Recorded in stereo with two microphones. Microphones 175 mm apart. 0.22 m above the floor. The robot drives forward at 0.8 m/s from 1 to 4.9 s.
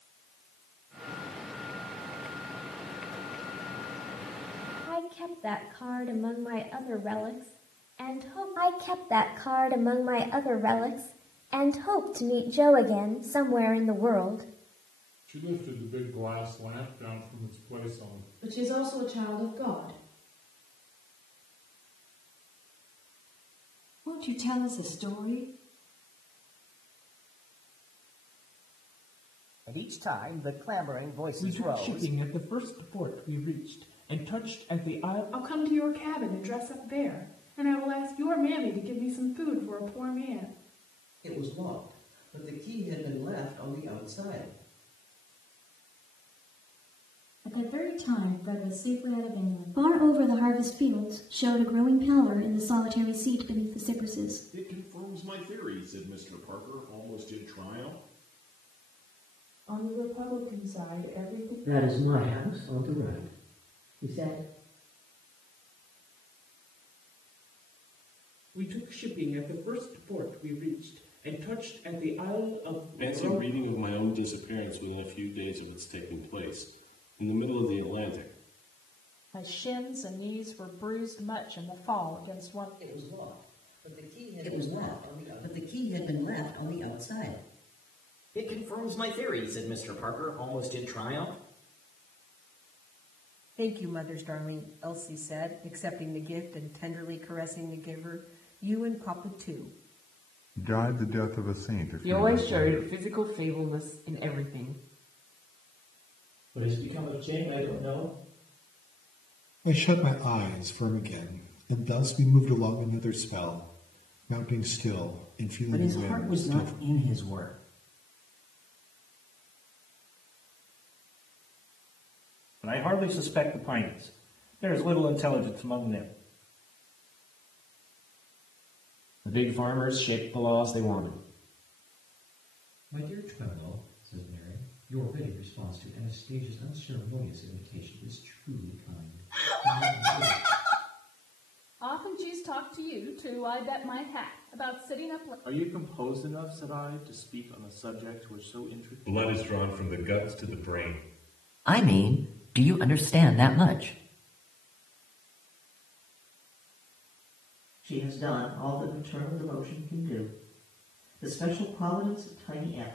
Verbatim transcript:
I kept that card among my other relics, and hope I kept that card among my other relics, and hoped to meet Joe again somewhere in the world. She lifted the big glass lamp down from its place on. But she is also a child of God. Won't you tell us a story? And each time the clamoring voices we rose. We took shipping at the first port we reached, and touched at the isle. I'll come to your cabin and dress up there, and I will ask your mammy to give me some food for a poor man. It was locked, but the key had been left on the outside. At that very time, Fred was safely out of England. Far over the harvest fields showed a growing pallor in the solitary seat beneath the cypresses. It confirms my theory, said Mister Parker, almost in triumph. On the Republican side, everything... That is my house on the right, he said. We took shipping at the first port we reached, and touched at the Isle of... Fancy reading of my own disappearance within a few days of its taking place, in the middle of the Atlantic. My shins and knees were bruised much in the fall against one... It was locked, but the key had, it was left, on the, but the key had been left on the outside. It confirms my theory, said Mister Parker, almost in triumph. Thank you, Mother's darling, Elsie said, accepting the gift and tenderly caressing the giver. You and Papa, too. He died the death of a saint. He always showed physical feebleness in everything. What has become of Jane, I don't know. I shut my eyes firm again, and thus we moved along another spell, mounting still and feeling the wind. But his heart was not in his work. But I hardly suspect the Pineys. There is little intelligence among them. The big farmers shaped the laws they wanted. My dear Tremolo, said Mary, your ready response to Anastasia's unceremonious invitation is truly kind. Often she's talked to you, too, I bet my hat, about sitting up late. Are you composed enough, said I, to speak on a subject we're so interested in? Blood is drawn from the guts to the brain. I mean, do you understand that much? She has done all that maternal devotion can do. The special providence of tiny F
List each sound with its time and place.
4.9 s a woman speaking: 5° right (ahead or behind), 1.5 m
8.6 s a woman speaking: 15° right (ahead or behind), 1.1 m
15.3 s a man speaking: 80° right, 6.5 m
18.4 s a woman speaking: 80° right, 8 m
24.1 s a woman speaking: 30° left (ahead or behind), 2.5 m
29.7 s a man speaking: 20° right (ahead or behind), 1.0 m
31.4 s a woman speaking: 30° left (ahead or behind), 1.4 m
35.3 s a woman speaking: 10° left (ahead or behind), 4 m
41.2 s a woman speaking: 80° right, 8.5 m
47.5 s a woman speaking: 25° left (ahead or behind), 3 m
49.8 s a woman speaking: 30° right (ahead or behind), 2.5 m
54.5 s a man speaking: 60° right (ahead or behind), 3 m
59.7 s a woman speaking: 30° right (ahead or behind), 8.5 m
61.6 s a woman speaking: 70° right (ahead or behind), 3.5 m
68.5 s a woman speaking: 60° right (ahead or behind), 4.5 m
73.0 s a man speaking: 55° left (ahead or behind), 2.5 m
79.3 s a woman speaking: 20° left (ahead or behind), 1.2 m
82.8 s a woman speaking: 60° right (ahead or behind), 9 m
84.4 s a woman speaking: 70° left (ahead or behind), 4 m
88.3 s a man speaking: 10° left (ahead or behind), 4 m
93.6 s a woman speaking: 15° right (ahead or behind), 1.6 m
100.6 s a man speaking: 15° left (ahead or behind), 1.1 m
102.0 s a woman speaking: 25° right (ahead or behind), 1.1 m
106.5 s a man speaking: 35° right (ahead or behind), 4 m
109.7 s a man speaking: 50° left (ahead or behind), 1.5 m
115.7 s a man speaking: 20° left (ahead or behind), 3.5 m
122.6 s a man speaking: 15° left (ahead or behind), 1.6 m
129.2 s a man speaking: 25° left (ahead or behind), 1.5 m
132.9 s a man speaking: 75° right (ahead or behind), 7 m
139.3 s laughter: 15° left (ahead or behind), 1.0 m
141.8 s a woman speaking: 20° left (ahead or behind), 1.1 m
145.4 s a man speaking: 30° right (ahead or behind), 2.5 m
149.1 s a man speaking: 60° left (ahead or behind), 3.5 m
151.7 s a man speaking: 10° left (ahead or behind), 1.1 m
157.8 s a man speaking: 15° left (ahead or behind), 8 m